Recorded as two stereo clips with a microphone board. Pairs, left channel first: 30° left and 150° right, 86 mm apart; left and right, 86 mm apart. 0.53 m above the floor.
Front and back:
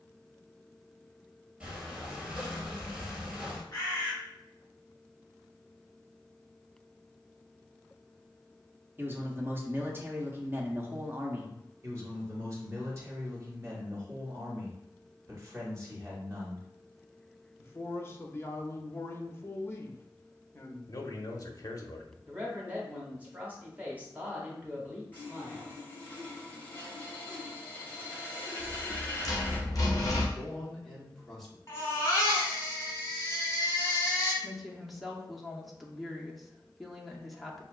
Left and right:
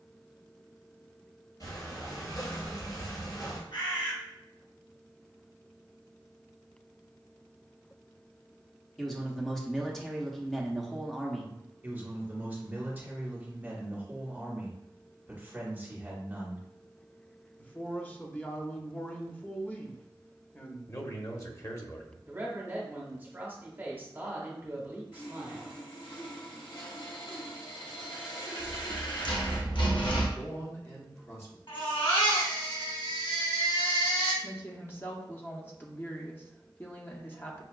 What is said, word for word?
He was one of the most military-looking men in the whole army. He was one of the most military-looking men in the whole army, but friends he had none. The forests of the island were in full leaf, and nobody knows or cares about it. The Reverend Edwin's frosty face thawed into a bleak smile. Go on and prosper. Mathieu himself was almost delirious, feeling that his happiness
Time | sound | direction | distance
1.6 | breathing | 130° left | 1.7 m
3.7 | a bird | 85° left | 2.0 m
9.0 | a man speaking | 175° left | 0.8 m
11.8 | a man speaking | 145° right | 1.6 m
17.6 | a man speaking | 40° left | 0.7 m
20.9 | a man speaking | 55° left | 0.8 m
22.3 | a man speaking | 115° right | 1.2 m
25.1 | sawing | 95° left | 1.4 m
28.6 | a rattle | 75° left | 1.0 m
30.4 | a man speaking | 110° left | 1.2 m
31.7 | a baby crying | 85° left | 1.5 m
34.4 | a woman speaking | 120° left | 0.8 m